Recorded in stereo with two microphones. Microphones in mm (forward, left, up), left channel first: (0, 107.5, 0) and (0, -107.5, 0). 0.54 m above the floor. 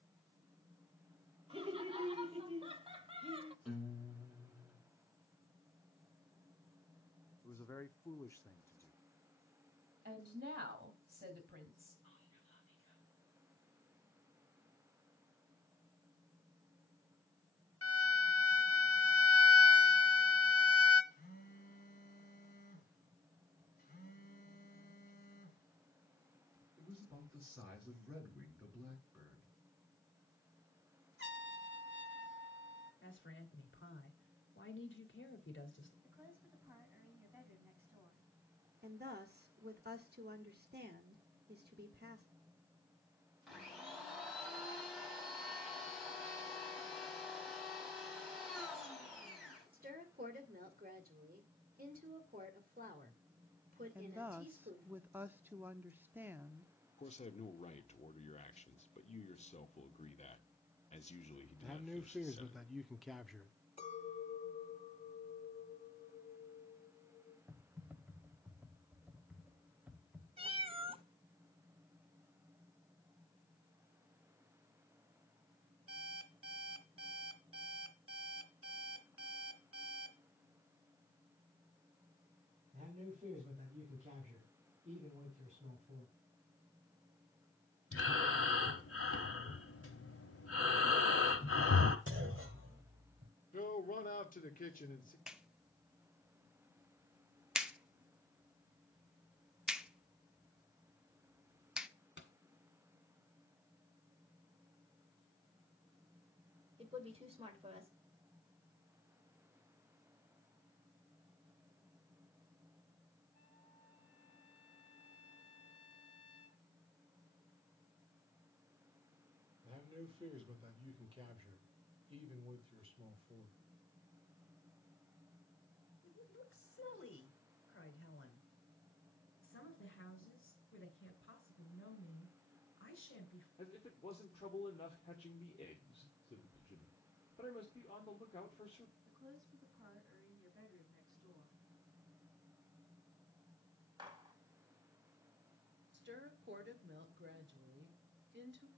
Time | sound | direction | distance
1.5 | laughter | 25° right (ahead or behind) | 0.6 m
3.6 | a guitar | 5° right (ahead or behind) | 6 m
7.4 | a man speaking | 10° left (ahead or behind) | 0.8 m
10.1 | a woman speaking | 45° right (ahead or behind) | 3.5 m
12.0 | whispering | 15° left (ahead or behind) | 3.5 m
17.8 | a violin | 85° right | 0.9 m
21.1 | a phone buzzing | 40° left (ahead or behind) | 1.7 m
26.8 | a man speaking | 10° right (ahead or behind) | 7 m
31.2 | a trumpet | 55° right (ahead or behind) | 1.1 m
33.0 | a woman speaking | 55° left (ahead or behind) | 2.5 m
36.0 | a woman speaking | 10° right (ahead or behind) | 4 m
38.8 | a woman speaking | 45° right (ahead or behind) | 1.6 m
43.5 | a blender | centre (ahead or behind) | 4 m
49.7 | a woman speaking | 40° right (ahead or behind) | 2 m
54.0 | a woman speaking | 10° right (ahead or behind) | 0.7 m
57.0 | a man speaking | 30° left (ahead or behind) | 0.9 m
61.6 | a man speaking | centre (ahead or behind) | 0.7 m
63.8 | a clink | 30° left (ahead or behind) | 1.2 m
67.5 | typing on a keyboard | 5° right (ahead or behind) | 1.0 m
70.4 | a cat meowing | 25° right (ahead or behind) | 0.6 m
75.9 | an alarm clock | 80° right | 1.4 m
82.7 | a man speaking | 35° right (ahead or behind) | 3.5 m
87.9 | breathing | 90° left | 1.4 m
92.1 | a clunk | 65° right (ahead or behind) | 1.5 m
93.5 | a man speaking | 40° left (ahead or behind) | 1.7 m
95.3 | a clap | 5° right (ahead or behind) | 0.6 m
102.2 | a pop | 50° left (ahead or behind) | 1.9 m
106.8 | a woman speaking | 25° right (ahead or behind) | 2.5 m
113.3 | a trumpet | 40° right (ahead or behind) | 7 m
119.6 | a man speaking | 25° right (ahead or behind) | 2.5 m
126.0 | a woman speaking | 70° left (ahead or behind) | 2.5 m
129.4 | a woman speaking | 65° left (ahead or behind) | 3 m
133.6 | a man speaking | 25° left (ahead or behind) | 1.6 m
139.1 | a woman speaking | 15° right (ahead or behind) | 4.5 m
144.0 | a gunshot | 20° right (ahead or behind) | 1.2 m
145.9 | a woman speaking | 50° right (ahead or behind) | 1.5 m